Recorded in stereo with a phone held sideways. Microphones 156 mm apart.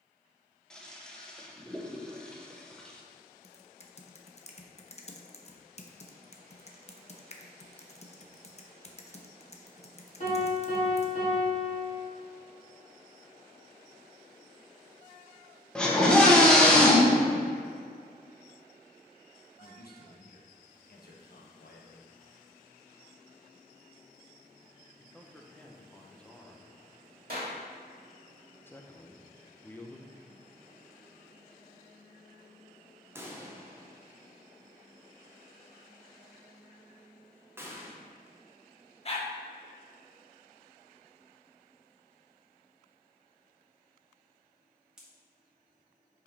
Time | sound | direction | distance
0.7 | a toilet flushing | 5° left (ahead or behind) | 0.8 m
3.4 | typing on a keyboard | 40° left (ahead or behind) | 0.6 m
10.2 | a piano | 50° left (ahead or behind) | 2.5 m
15.8 | a scream | 5° left (ahead or behind) | 1.6 m
19.6 | a man speaking | 70° left (ahead or behind) | 1.3 m
25.0 | a man speaking | 5° left (ahead or behind) | 0.8 m
27.3 | a clap | 65° right (ahead or behind) | 2 m
28.7 | a man speaking | 15° left (ahead or behind) | 0.6 m
33.1 | a pop | 15° right (ahead or behind) | 0.9 m
39.0 | a dog barking | 40° left (ahead or behind) | 0.9 m
45.0 | a pop | 5° right (ahead or behind) | 1.8 m